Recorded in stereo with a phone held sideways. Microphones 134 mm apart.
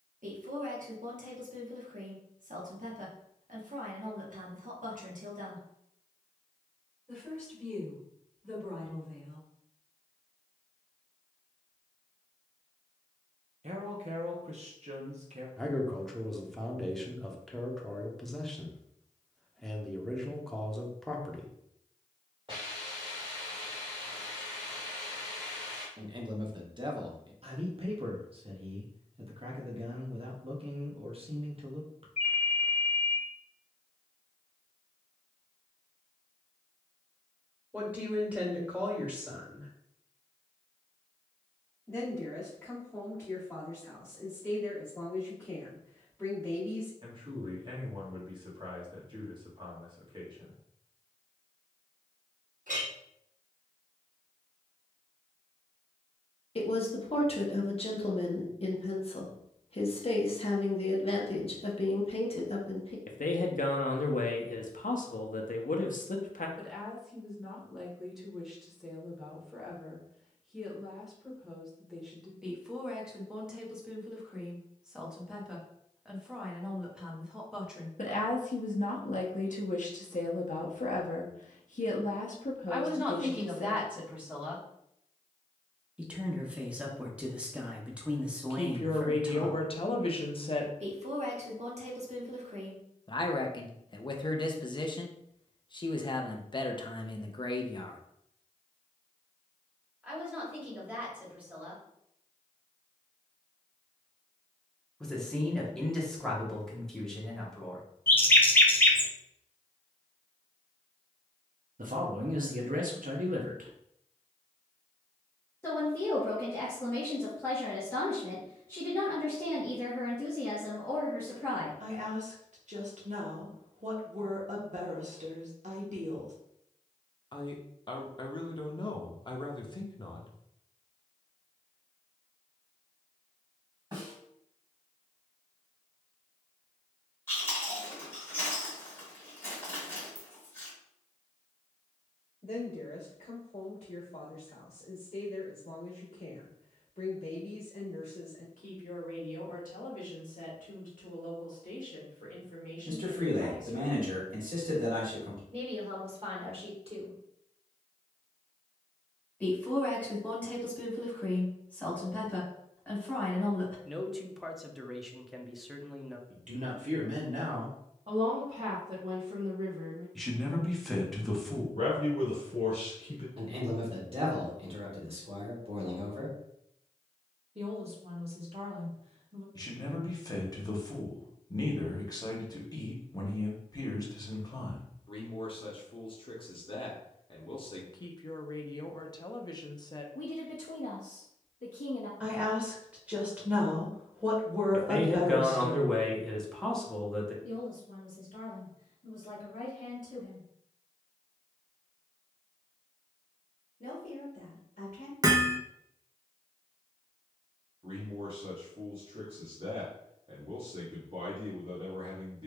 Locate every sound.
0.2 s a woman speaking: 75° right (ahead or behind), 1.0 m
7.1 s a woman speaking: 5° right (ahead or behind), 2.0 m
13.6 s a man speaking: 55° right (ahead or behind), 0.6 m
15.6 s a man speaking: centre (ahead or behind), 0.7 m
22.5 s a hiss: 40° right (ahead or behind), 1.7 m
26.0 s a man speaking: 35° right (ahead or behind), 0.6 m
27.4 s a man speaking: 45° right (ahead or behind), 0.6 m
32.2 s a ringtone: 15° right (ahead or behind), 1.7 m
37.7 s a woman speaking: 10° right (ahead or behind), 1.3 m
41.9 s a woman speaking: 10° left (ahead or behind), 1.5 m
47.0 s a man speaking: 35° right (ahead or behind), 1.2 m
52.7 s a clink: 75° right (ahead or behind), 1.6 m
56.5 s a woman speaking: 45° left (ahead or behind), 0.8 m
63.1 s a man speaking: 75° left (ahead or behind), 0.6 m
66.6 s a woman speaking: centre (ahead or behind), 1.3 m
72.4 s a woman speaking: 5° right (ahead or behind), 0.9 m
78.0 s a woman speaking: 70° left (ahead or behind), 0.8 m
82.7 s a woman speaking: 10° right (ahead or behind), 1.4 m
86.0 s a man speaking: 10° right (ahead or behind), 0.8 m
88.5 s a woman speaking: 45° left (ahead or behind), 0.7 m
90.8 s a woman speaking: 55° right (ahead or behind), 0.9 m
93.1 s a man speaking: 35° left (ahead or behind), 0.5 m
100.0 s a woman speaking: 10° right (ahead or behind), 1.9 m
105.0 s a man speaking: 5° left (ahead or behind), 1.1 m
108.1 s a bird: 15° left (ahead or behind), 0.6 m
111.8 s a man speaking: 85° right, 0.6 m
115.6 s a woman speaking: 20° left (ahead or behind), 1.1 m
121.8 s a woman speaking: 60° right (ahead or behind), 0.9 m
127.3 s a man speaking: 35° left (ahead or behind), 0.6 m
133.9 s a snare drum: 30° right (ahead or behind), 2.0 m
137.3 s chewing: 15° left (ahead or behind), 1.9 m
140.2 s a ringtone: 55° right (ahead or behind), 1.3 m
142.4 s a woman speaking: 55° left (ahead or behind), 1.4 m
148.6 s a woman speaking: 75° left (ahead or behind), 1.1 m
152.8 s a man speaking: 85° right, 1.5 m
155.5 s a woman speaking: 45° right (ahead or behind), 1.2 m
159.4 s a woman speaking: 10° left (ahead or behind), 1.9 m
163.8 s a man speaking: centre (ahead or behind), 0.6 m
166.3 s a man speaking: 65° right (ahead or behind), 0.8 m
168.1 s a woman speaking: 50° right (ahead or behind), 1.0 m
170.2 s a man speaking: centre (ahead or behind), 1.0 m
171.8 s a man speaking: 70° left (ahead or behind), 1.6 m
173.4 s a man speaking: 45° right (ahead or behind), 1.1 m
177.6 s a woman speaking: 50° right (ahead or behind), 1.1 m
179.6 s a man speaking: 30° left (ahead or behind), 0.9 m
185.1 s a man speaking: 40° left (ahead or behind), 0.7 m
187.9 s a woman speaking: 30° left (ahead or behind), 0.5 m
190.2 s a woman speaking: 75° left (ahead or behind), 0.6 m
192.2 s a woman speaking: 10° right (ahead or behind), 1.3 m
194.7 s a man speaking: 5° left (ahead or behind), 0.8 m
197.4 s a woman speaking: 65° left (ahead or behind), 1.3 m
203.8 s a woman speaking: 85° left, 1.0 m
205.2 s hammering: 30° right (ahead or behind), 0.7 m
207.8 s a man speaking: 45° right (ahead or behind), 0.9 m